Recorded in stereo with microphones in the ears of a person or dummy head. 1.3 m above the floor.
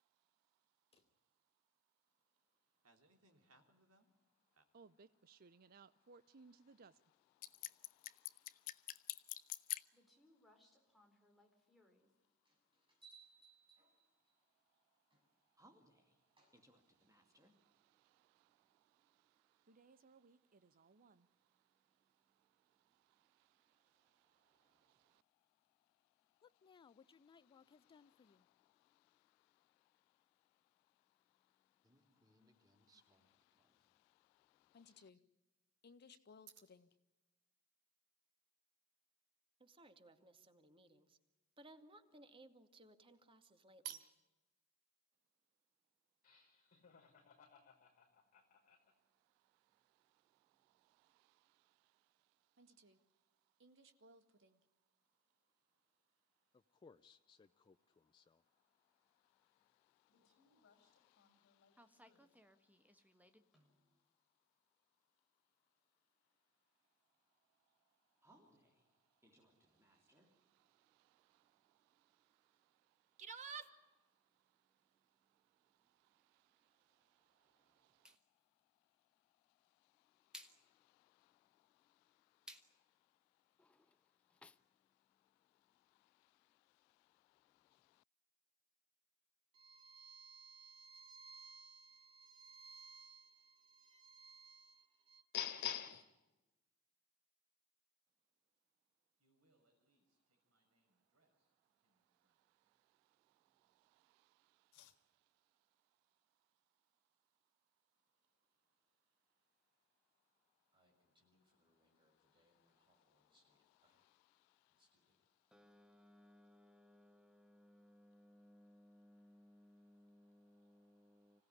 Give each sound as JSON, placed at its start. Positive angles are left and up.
{"t": 0.9, "sound": "a drawer", "side_deg": 30, "distance_m": 2.0}
{"t": 2.8, "sound": "a man speaking", "side_deg": -85, "distance_m": 3.0}
{"t": 4.7, "sound": "a woman speaking", "side_deg": -50, "distance_m": 0.6}
{"t": 7.4, "sound": "dripping", "side_deg": 45, "distance_m": 0.6}
{"t": 9.9, "sound": "a woman speaking", "side_deg": 0, "distance_m": 4.5}
{"t": 12.4, "sound": "a bell", "side_deg": -25, "distance_m": 7.0}
{"t": 15.6, "sound": "a woman speaking", "side_deg": -15, "distance_m": 2.5}
{"t": 19.7, "sound": "a woman speaking", "side_deg": -45, "distance_m": 0.8}
{"t": 26.4, "sound": "a woman speaking", "side_deg": 25, "distance_m": 0.6}
{"t": 31.8, "sound": "a man speaking", "side_deg": -20, "distance_m": 3.5}
{"t": 34.7, "sound": "a woman speaking", "side_deg": 50, "distance_m": 1.5}
{"t": 36.5, "sound": "scissors", "side_deg": -60, "distance_m": 2.0}
{"t": 39.6, "sound": "a woman speaking", "side_deg": -25, "distance_m": 2.0}
{"t": 43.9, "sound": "breaking glass", "side_deg": -50, "distance_m": 1.3}
{"t": 46.2, "sound": "laughter", "side_deg": 45, "distance_m": 5.5}
{"t": 52.6, "sound": "a woman speaking", "side_deg": -65, "distance_m": 1.7}
{"t": 56.5, "sound": "a man speaking", "side_deg": 25, "distance_m": 0.6}
{"t": 60.1, "sound": "a woman speaking", "side_deg": 60, "distance_m": 7.0}
{"t": 61.8, "sound": "a woman speaking", "side_deg": -5, "distance_m": 1.5}
{"t": 63.5, "sound": "a snare drum", "side_deg": 0, "distance_m": 7.0}
{"t": 68.2, "sound": "a woman speaking", "side_deg": -10, "distance_m": 3.5}
{"t": 73.2, "sound": "a shout", "side_deg": -40, "distance_m": 2.5}
{"t": 78.0, "sound": "a clap", "side_deg": 0, "distance_m": 1.9}
{"t": 83.6, "sound": "a drawer", "side_deg": 15, "distance_m": 0.7}
{"t": 89.5, "sound": "a violin", "side_deg": -25, "distance_m": 1.3}
{"t": 95.3, "sound": "hammering", "side_deg": 60, "distance_m": 1.8}
{"t": 99.2, "sound": "a man speaking", "side_deg": -85, "distance_m": 5.5}
{"t": 104.7, "sound": "chopping", "side_deg": 80, "distance_m": 1.7}
{"t": 110.7, "sound": "a man speaking", "side_deg": -25, "distance_m": 6.5}
{"t": 115.5, "sound": "a piano", "side_deg": 0, "distance_m": 0.7}